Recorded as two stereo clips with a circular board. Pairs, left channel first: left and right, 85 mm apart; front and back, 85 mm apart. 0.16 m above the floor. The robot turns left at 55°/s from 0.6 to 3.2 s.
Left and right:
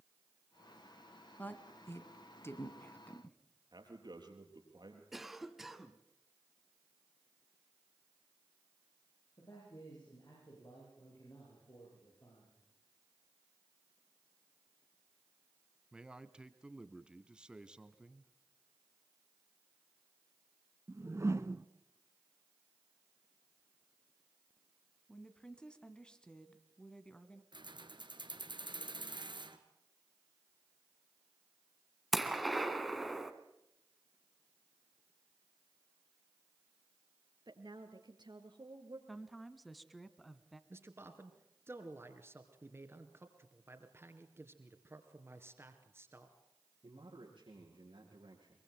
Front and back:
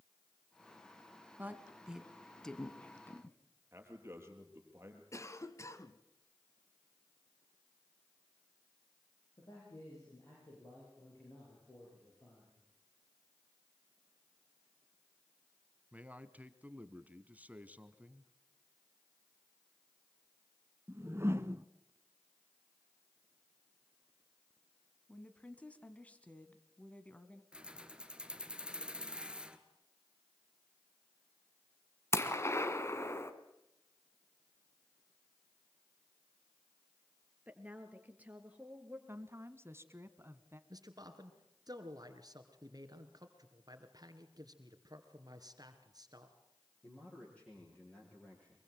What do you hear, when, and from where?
1.4 s a woman speaking: 135° left, 1.4 m; by 3.4 s 35° left, 1.4 m
3.7 s a man speaking: 120° right, 4 m
5.1 s a cough: 5° right, 1.4 m
9.4 s a man speaking: 50° left, 9.5 m
15.9 s a man speaking: 150° right, 1.1 m
20.9 s a whoosh: 130° right, 0.8 m
25.1 s a woman speaking: 35° left, 1.5 m
27.5 s keys jangling: 100° right, 1.8 m
32.1 s a gunshot: straight ahead, 1.6 m
37.5 s a woman speaking: 110° right, 3 m
39.1 s a woman speaking: straight behind, 1.2 m
40.7 s a man speaking: 145° right, 2.5 m
46.8 s a man speaking: 70° right, 6.5 m